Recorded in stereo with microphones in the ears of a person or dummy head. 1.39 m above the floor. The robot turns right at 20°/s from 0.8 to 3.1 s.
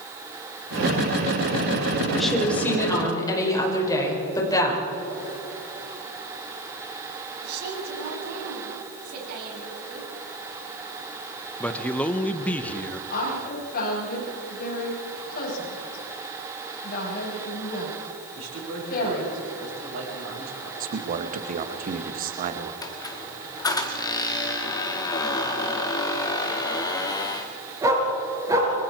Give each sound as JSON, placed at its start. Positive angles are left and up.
{"t": 2.1, "sound": "a woman speaking", "side_deg": 0, "distance_m": 6.0}
{"t": 7.4, "sound": "a woman speaking", "side_deg": -55, "distance_m": 9.0}
{"t": 11.6, "sound": "a man speaking", "side_deg": 10, "distance_m": 1.3}
{"t": 13.1, "sound": "a woman speaking", "side_deg": 50, "distance_m": 9.0}
{"t": 18.4, "sound": "a man speaking", "side_deg": -80, "distance_m": 9.0}
{"t": 20.8, "sound": "a man speaking", "side_deg": -45, "distance_m": 1.8}
{"t": 22.8, "sound": "a squeak", "side_deg": 20, "distance_m": 1.1}
{"t": 27.8, "sound": "a dog barking", "side_deg": -20, "distance_m": 7.5}